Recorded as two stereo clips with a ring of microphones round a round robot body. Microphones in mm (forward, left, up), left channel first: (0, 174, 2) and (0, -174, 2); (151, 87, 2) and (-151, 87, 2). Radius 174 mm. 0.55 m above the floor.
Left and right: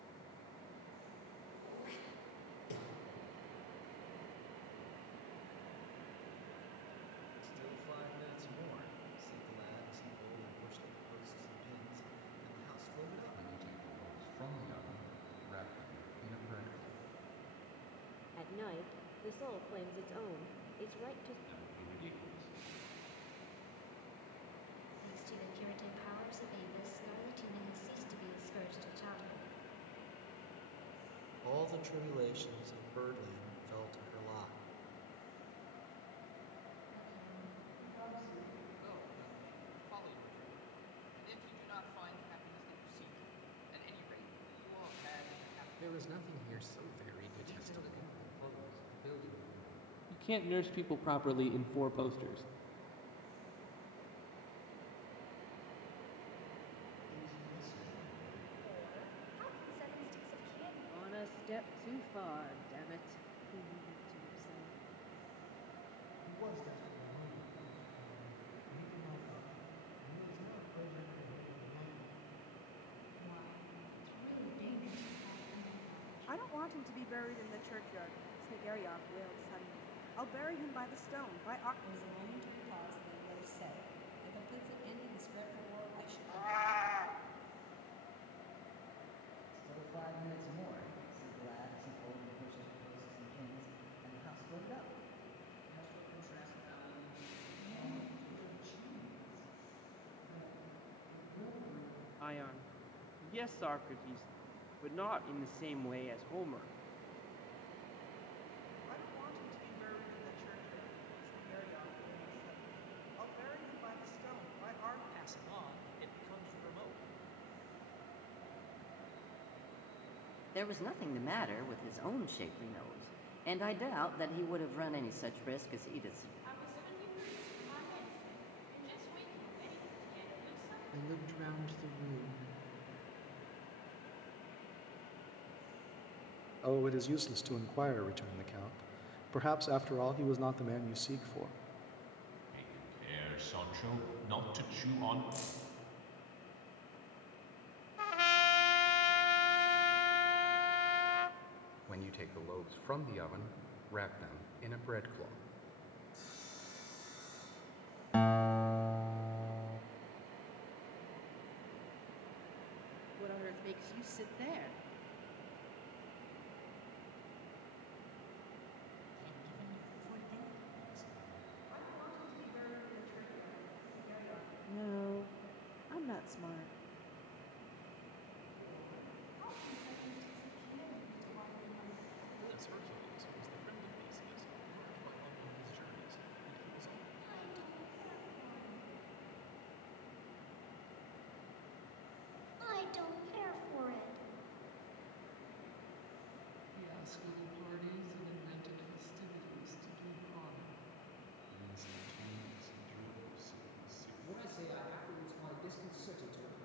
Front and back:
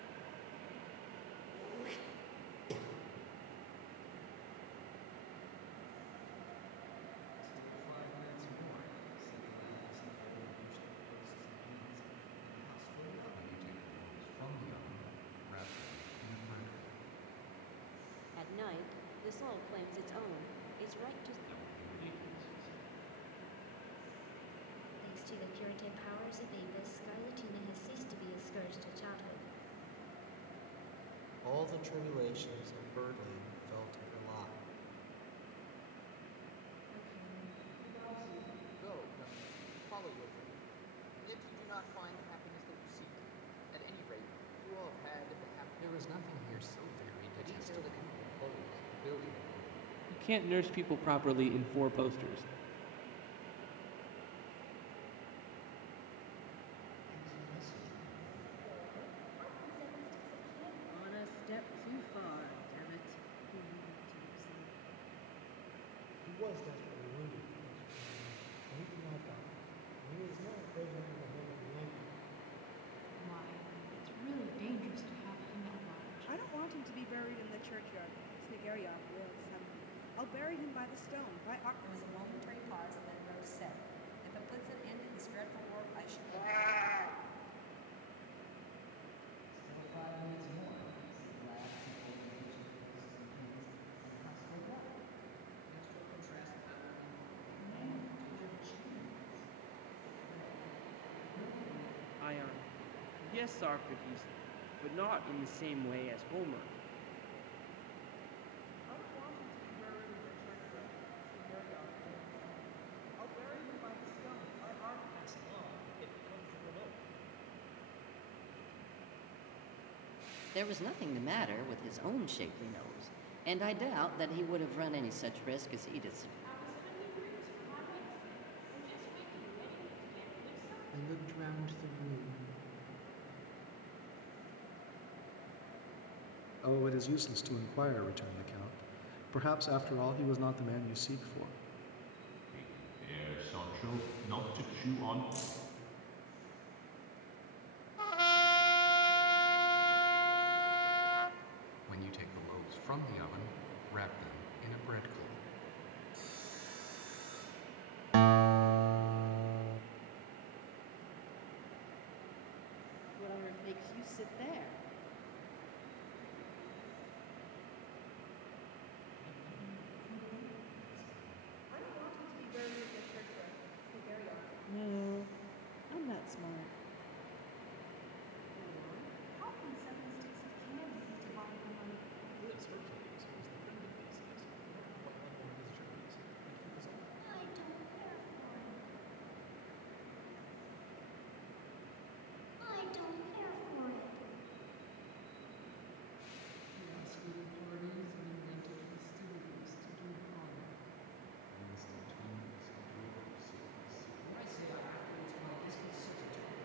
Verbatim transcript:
Stay five minutes more, setting eyes and holding booster closest in hands and the house phone up. When you take the pose from the arm, rapidly and correctly. At night, the soul claims its own, its right to... That would be ridiculous. Thanks to the curative powers of Eva, Scarlet Tuna has ceased to be a scourge to childhood. All the tribulations of Birdland fell to her lot. Go, young man. Follow your dream. If you do not find the happiness that you seek, at any rate, you will have had the happiness. There is nothing here so varied that detail the complete pose, ability. You can't nurse people properly in four posters. Gone a step too far, damn it. He was desperately wounded, and he could not die. And he is now a prisoner in the head of the Yankee. Why? It's really dangerous to have him in that garbage. I don't want him to be buried in the churchyard, Snegaryak wailed suddenly. I'll bury him by the stone, by Ar- There was a momentary pause, and then Rose said, if it puts an end to this dreadful war, I should like Still five minutes more, said Glass, and holding the booster closest in hands, and the house phone up. That's what contrasts the outline long clear chains. Ion. Yes, Socrates, but not in the same way as Homer. There was nothing the matter with his own shapely nose, and I doubt that he would have run any such risk as Edith's. I looked round the room. Oh, it is useless to inquire, returned the Count. Perhaps, after all, he was not the man you seek for. Take care, Sancho, not to chew on... When you take the loaves from the oven, wrap them in a bread cloth. What on earth makes you sit there? I don't want him to be buried in the churchyard, Snegaryak. No, I'm not smart. Lives Hercules, who was the friend of Theseus, but on all his journeys, and he was good. I don't care for him. I don't care for it. Yes, we have parties and invented festivities to do harm. These are twins and dwarfs. Why say I afterwards upon this consultatory?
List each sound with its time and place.
1.5 s throat clearing: 90° left, 5 m
7.4 s a man speaking: 45° right, 2.5 m
13.3 s a man speaking: 10° right, 4 m
18.4 s a woman speaking: 175° left, 1.3 m
21.5 s a man speaking: 30° left, 6 m
25.0 s a woman speaking: 45° left, 2 m
31.4 s a man speaking: 135° right, 1.7 m
36.9 s a woman speaking: 125° left, 9 m
38.8 s a man speaking: 80° left, 2.0 m
45.8 s a man speaking: 145° right, 1.6 m
47.4 s a man speaking: 130° left, 2.5 m
50.1 s a man speaking: 150° left, 0.7 m
57.1 s a man speaking: 165° left, 9.5 m
58.6 s a woman speaking: 105° right, 2.5 m
60.9 s a woman speaking: 5° left, 0.8 m
66.3 s a man speaking: 115° left, 2 m
73.2 s a woman speaking: 90° left, 5 m
76.3 s a woman speaking: 15° left, 0.6 m
81.8 s a woman speaking: 165° right, 3 m
86.3 s a cat meowing: 65° left, 1.3 m
89.5 s a man speaking: 5° left, 3.5 m
95.7 s a man speaking: 145° left, 8 m
97.5 s a woman speaking: 45° left, 7.5 m
102.2 s a man speaking: 175° left, 0.7 m
108.9 s a woman speaking: 95° right, 3 m
115.1 s a man speaking: 110° right, 2 m
120.5 s a woman speaking: 165° left, 1.0 m
126.4 s a woman speaking: 135° right, 4.5 m
130.9 s a woman speaking: 135° right, 1.8 m
136.6 s a man speaking: straight ahead, 0.8 m
142.5 s a man speaking: 95° right, 4 m
145.3 s a dropped coin: 70° left, 8 m
148.0 s a trumpet: 75° left, 0.8 m
151.9 s a man speaking: 5° left, 1.6 m
156.1 s sawing: 105° left, 8.5 m
158.1 s a guitar: 175° left, 0.5 m
163.2 s a woman speaking: 45° right, 1.3 m
169.2 s a man speaking: 75° right, 4 m
171.7 s a woman speaking: 125° left, 3 m
174.7 s a woman speaking: 20° left, 0.7 m
178.6 s a woman speaking: 100° left, 5 m
182.2 s a man speaking: 115° right, 2 m
187.2 s a woman speaking: 140° left, 5 m
192.6 s a woman speaking: 50° right, 2.5 m
196.8 s a woman speaking: 120° right, 4.5 m
201.5 s a man speaking: 55° right, 4 m
204.2 s a man speaking: 15° left, 7 m